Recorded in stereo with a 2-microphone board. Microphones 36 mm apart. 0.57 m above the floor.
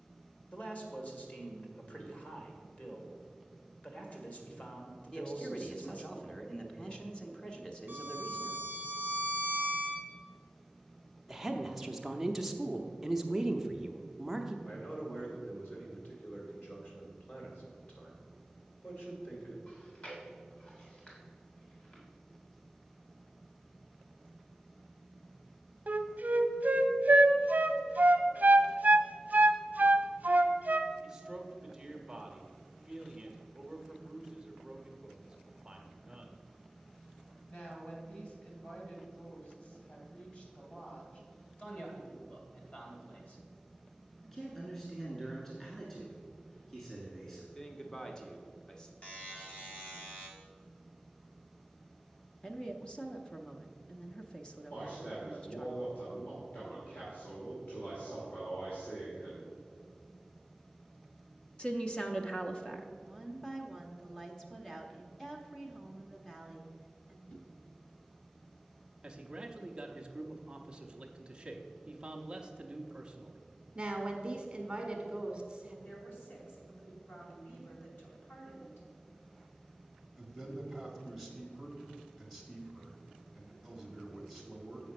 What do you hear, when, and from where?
0.5 s a man speaking: 45° left (ahead or behind), 1.6 m
5.1 s a man speaking: 25° left (ahead or behind), 1.0 m
7.9 s a violin: 55° right (ahead or behind), 0.7 m
11.3 s a woman speaking: 5° right (ahead or behind), 0.7 m
14.7 s a man speaking: 60° left (ahead or behind), 2.5 m
19.7 s chewing: 40° left (ahead or behind), 2.5 m
25.9 s a flute: 50° right (ahead or behind), 0.5 m
31.0 s a man speaking: 15° right (ahead or behind), 1.0 m
37.5 s a woman speaking: 45° left (ahead or behind), 2.5 m
41.6 s a man speaking: 45° left (ahead or behind), 2 m
44.2 s a man speaking: 10° left (ahead or behind), 1.6 m
47.5 s a man speaking: 15° left (ahead or behind), 0.8 m
49.0 s a buzzer: 40° left (ahead or behind), 1.4 m
52.4 s a woman speaking: 25° left (ahead or behind), 0.7 m
54.7 s a man speaking: 55° left (ahead or behind), 2 m
61.6 s a woman speaking: 25° left (ahead or behind), 0.7 m
63.0 s a woman speaking: 10° left (ahead or behind), 1.0 m
67.3 s a whoosh: 40° left (ahead or behind), 1.5 m
69.0 s a man speaking: 25° right (ahead or behind), 0.8 m
73.8 s a woman speaking: 25° right (ahead or behind), 1.1 m
75.8 s a woman speaking: 70° left (ahead or behind), 2.5 m
80.2 s a man speaking: 5° left (ahead or behind), 1.4 m